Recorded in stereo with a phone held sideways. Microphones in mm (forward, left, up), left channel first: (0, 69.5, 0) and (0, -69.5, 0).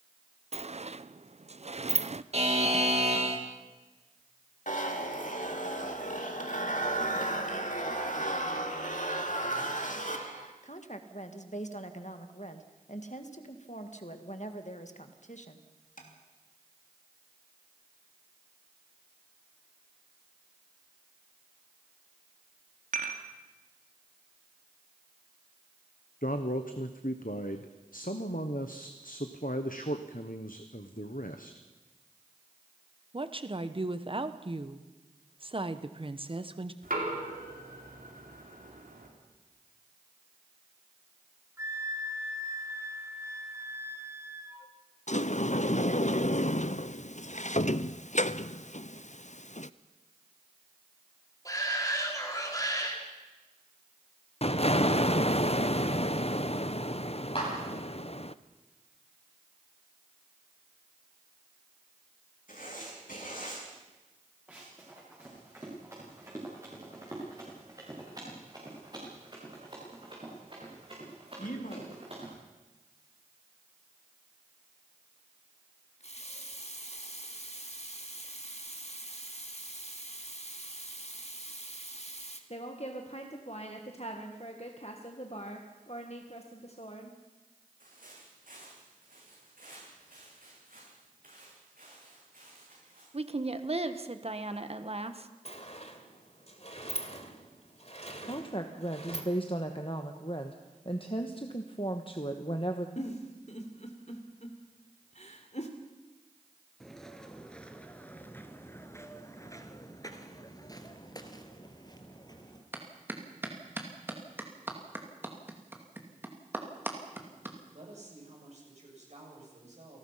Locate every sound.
0.5 s a sliding door: 50° right (ahead or behind), 0.6 m
2.3 s a buzzer: 50° right (ahead or behind), 2 m
4.7 s a zipper: 65° left (ahead or behind), 2 m
10.6 s a woman speaking: 60° left (ahead or behind), 1.8 m
16.0 s tapping: 75° left (ahead or behind), 3 m
22.9 s dishes clattering: 75° right (ahead or behind), 2 m
26.2 s a man speaking: 80° left, 1.1 m
33.1 s a woman speaking: 40° right (ahead or behind), 1.1 m
36.8 s knocking: 85° right, 3.5 m
41.6 s a flute: 20° right (ahead or behind), 1.6 m
45.1 s a sliding door: 60° left (ahead or behind), 0.5 m
51.5 s a shout: 25° left (ahead or behind), 4 m
54.4 s an explosion: 45° left (ahead or behind), 0.6 m
57.4 s a clap: 45° left (ahead or behind), 9.5 m
62.5 s writing: 80° left, 8 m
64.5 s running footsteps: 15° right (ahead or behind), 9.5 m; by 72.4 s 45° right (ahead or behind), 8 m
71.4 s a man speaking: 75° left (ahead or behind), 3.5 m
76.0 s a running tap: 50° left (ahead or behind), 1.8 m
82.5 s a woman speaking: 50° left (ahead or behind), 1.6 m
87.8 s footsteps: 75° right (ahead or behind), 6.5 m; by 93.0 s 70° right (ahead or behind), 9.5 m
93.1 s a woman speaking: 45° right (ahead or behind), 1.4 m
95.5 s a sliding door: 50° left (ahead or behind), 2 m
98.2 s a woman speaking: 40° left (ahead or behind), 1.2 m
103.0 s a giggle: 55° left (ahead or behind), 2.5 m
106.8 s footsteps: centre (ahead or behind), 1.8 m; by 112.6 s 30° left (ahead or behind), 2.5 m
112.7 s a clap: 15° right (ahead or behind), 2.5 m
117.7 s a woman speaking: 55° right (ahead or behind), 7.5 m